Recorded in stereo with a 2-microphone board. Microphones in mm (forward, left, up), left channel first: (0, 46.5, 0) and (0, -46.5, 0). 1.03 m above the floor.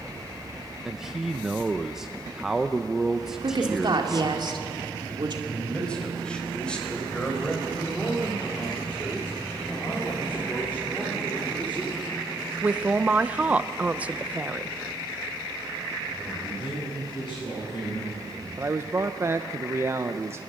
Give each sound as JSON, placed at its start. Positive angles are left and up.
{"t": 0.8, "sound": "a man speaking", "side_deg": -5, "distance_m": 0.6}
{"t": 3.4, "sound": "a woman speaking", "side_deg": -55, "distance_m": 2.0}
{"t": 5.5, "sound": "a man speaking", "side_deg": 10, "distance_m": 4.0}
{"t": 7.7, "sound": "a man speaking", "side_deg": 15, "distance_m": 3.5}
{"t": 12.6, "sound": "a man speaking", "side_deg": -15, "distance_m": 0.6}
{"t": 16.1, "sound": "a man speaking", "side_deg": 45, "distance_m": 9.0}
{"t": 18.6, "sound": "a man speaking", "side_deg": -30, "distance_m": 0.6}